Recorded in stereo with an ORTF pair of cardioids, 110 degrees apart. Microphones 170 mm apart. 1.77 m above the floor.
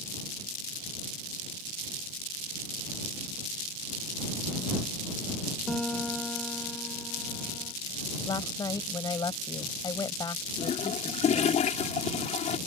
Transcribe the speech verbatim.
Last night, when I left you, I went back to a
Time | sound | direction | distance
5.7 | a guitar | 5° left | ?
8.3 | a woman speaking | 25° left | ?
10.6 | a toilet flushing | 45° left | ?